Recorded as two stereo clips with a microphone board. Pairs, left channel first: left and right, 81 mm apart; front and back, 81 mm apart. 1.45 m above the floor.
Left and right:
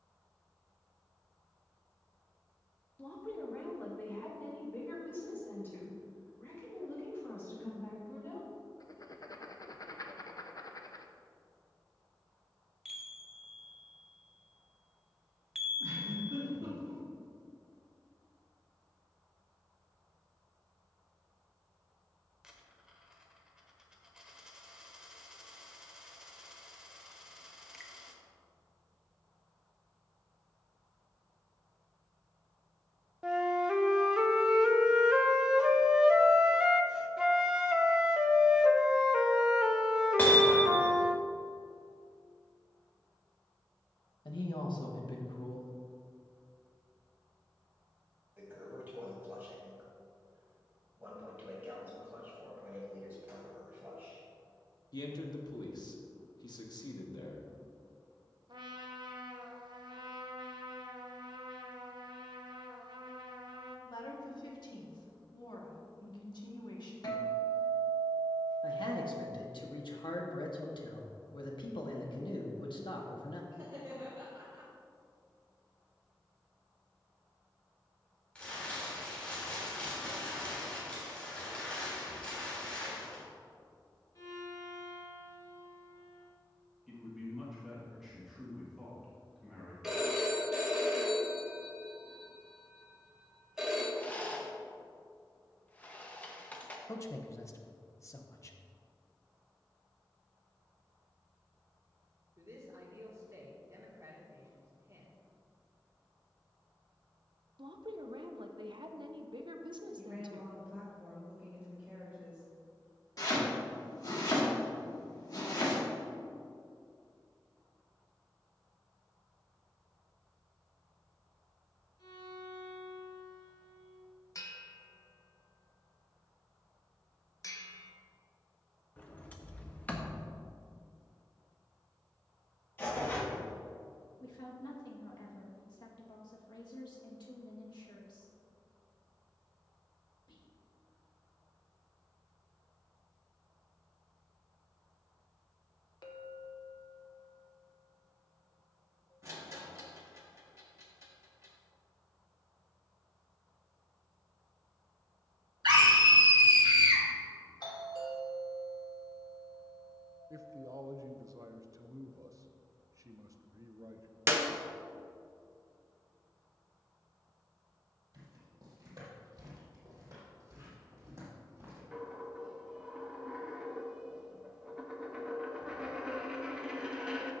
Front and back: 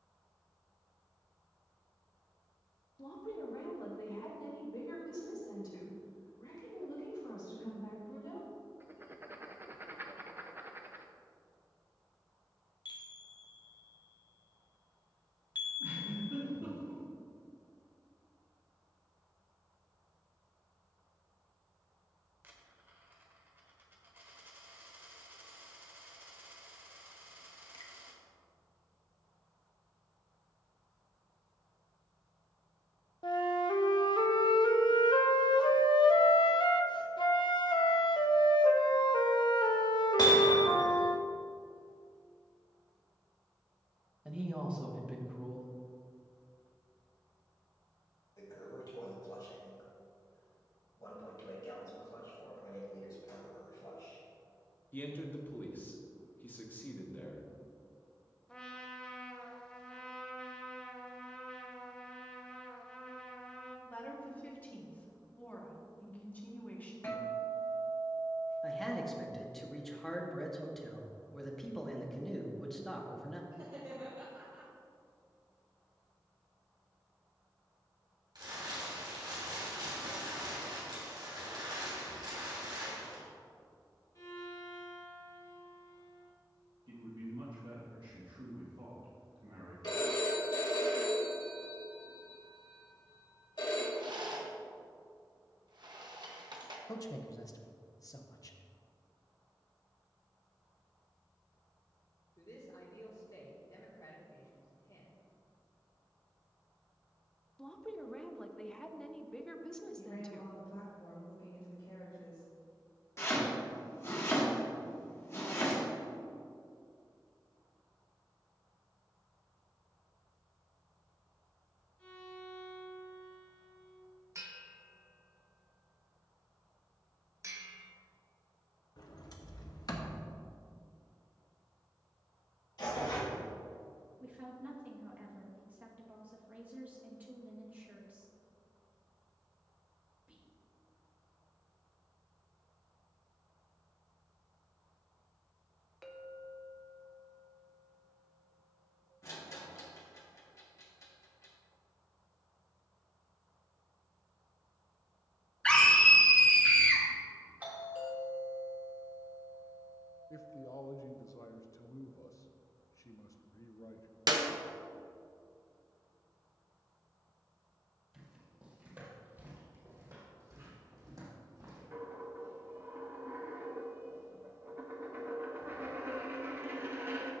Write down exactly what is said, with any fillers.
Flopping around like they hadn't any bigger business than to. Reckon they're looking for us to come back, Bruno? And he also had been cruel. The Gerber toilet flushing. one point two eight gallons per flush, four point eight liters per flush. He entered the police. He succeeded there. Letter the fifteenth. Laura, in continuation. I had expected to reach Hardbread's Hotel, where the people in the canoe would stop overnight. It would be much better if she truly thought to marry. Coachmaker's estimate, so much. To this ideal state, Democratic nations tend. Flopping around like they hadn't any bigger business he than ran to. along the platform looking into the carriages. We found nothing, however, except a box of razors and two linen shirts. If theology desires to move us, she must rewrite.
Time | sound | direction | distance
3.0 | a woman speaking | 20° left | 1.7 m
8.8 | writing | 125° left | 0.5 m
12.8 | a chime | 5° right | 0.8 m
15.8 | a giggle | 125° right | 2.5 m
22.4 | a dropped coin | 160° right | 1.2 m
27.7 | a finger snap | straight ahead | 0.9 m
33.2 | a flute | 10° right | 0.5 m
40.2 | hammering | 25° left | 2.5 m
44.2 | a woman speaking | 105° left | 1.2 m
48.4 | a toilet flushing | 25° right | 2.5 m
54.9 | a man speaking | 65° left | 1.2 m
58.5 | a trumpet | 80° right | 0.8 m
63.9 | a woman speaking | 70° left | 1.6 m
67.0 | a guitar | 60° left | 1.3 m
68.6 | a man speaking | 85° left | 1.3 m
73.5 | laughter | 145° right | 1.6 m
78.3 | crumpling | 165° left | 3.5 m
84.2 | a violin | 45° left | 1.5 m
86.9 | a man speaking | 175° right | 1.4 m
89.8 | a phone ringing | 5° right | 1.7 m
94.0 | a rattle | 160° left | 1.2 m
96.9 | a man speaking | 40° left | 0.8 m
102.4 | a man speaking | 40° right | 2 m
107.6 | a woman speaking | 80° right | 0.7 m
110.0 | a woman speaking | 25° right | 1.9 m
113.2 | chopping | 55° left | 2.0 m
122.0 | a violin | 70° left | 3.5 m
124.3 | a bell | 130° left | 1.0 m
129.0 | a sliding door | 20° left | 0.8 m
132.8 | tearing paper | 30° left | 1.6 m
134.2 | a woman speaking | 115° left | 1.7 m
140.3 | whispering | 105° left | 1.4 m
146.0 | a clink | 90° left | 0.9 m
149.2 | a rattle | 45° right | 1.5 m
155.6 | a scream | 75° right | 2 m
157.6 | a doorbell | 110° left | 3 m
160.3 | a man speaking | 45° right | 0.6 m
164.3 | a clap | 150° right | 0.8 m
168.1 | footsteps | 95° right | 3 m
171.9 | a dropped coin | 160° right | 0.8 m